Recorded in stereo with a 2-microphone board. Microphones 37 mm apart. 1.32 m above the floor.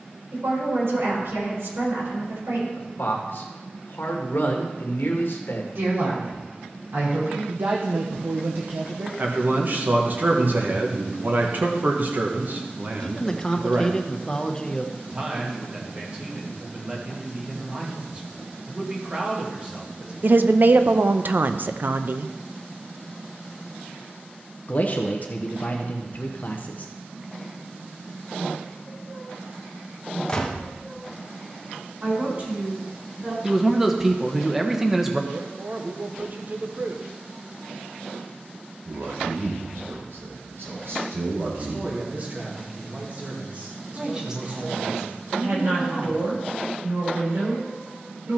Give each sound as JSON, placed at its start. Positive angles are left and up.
{"t": 0.3, "sound": "a woman speaking", "side_deg": -85, "distance_m": 5.5}
{"t": 2.8, "sound": "a man speaking", "side_deg": 60, "distance_m": 1.8}
{"t": 5.8, "sound": "a woman speaking", "side_deg": -65, "distance_m": 5.0}
{"t": 7.5, "sound": "a man speaking", "side_deg": -70, "distance_m": 0.9}
{"t": 9.2, "sound": "a man speaking", "side_deg": -50, "distance_m": 1.5}
{"t": 13.0, "sound": "a man speaking", "side_deg": 15, "distance_m": 0.9}
{"t": 15.0, "sound": "a man speaking", "side_deg": -25, "distance_m": 2.0}
{"t": 20.2, "sound": "a woman speaking", "side_deg": -50, "distance_m": 0.6}
{"t": 24.7, "sound": "a man speaking", "side_deg": 45, "distance_m": 0.8}
{"t": 30.3, "sound": "a gunshot", "side_deg": 20, "distance_m": 1.1}
{"t": 32.0, "sound": "a woman speaking", "side_deg": -35, "distance_m": 4.5}
{"t": 33.4, "sound": "a man speaking", "side_deg": -10, "distance_m": 1.2}
{"t": 35.3, "sound": "a man speaking", "side_deg": -45, "distance_m": 0.9}
{"t": 38.9, "sound": "a man speaking", "side_deg": -85, "distance_m": 3.5}
{"t": 41.5, "sound": "a man speaking", "side_deg": -40, "distance_m": 2.0}
{"t": 44.0, "sound": "a woman speaking", "side_deg": -15, "distance_m": 1.9}
{"t": 45.3, "sound": "a woman speaking", "side_deg": -80, "distance_m": 3.5}